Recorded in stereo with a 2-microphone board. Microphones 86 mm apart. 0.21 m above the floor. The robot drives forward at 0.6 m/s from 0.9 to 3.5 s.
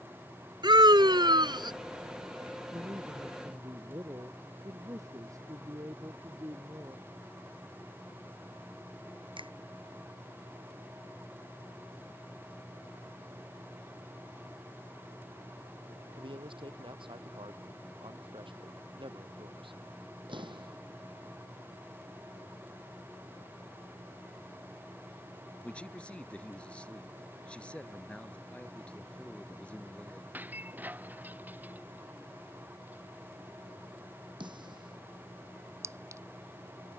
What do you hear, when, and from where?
0.6 s a scream: 60° right (ahead or behind)
2.7 s a man speaking: 40° right (ahead or behind)
9.4 s a finger snap: 75° right (ahead or behind)
16.2 s a man speaking: 80° right
20.3 s an explosion: 70° right (ahead or behind)
25.6 s a man speaking: 15° left (ahead or behind)
30.3 s breaking glass: 20° right (ahead or behind)
34.4 s a snare drum: 65° right (ahead or behind)
35.8 s a clink: 35° right (ahead or behind)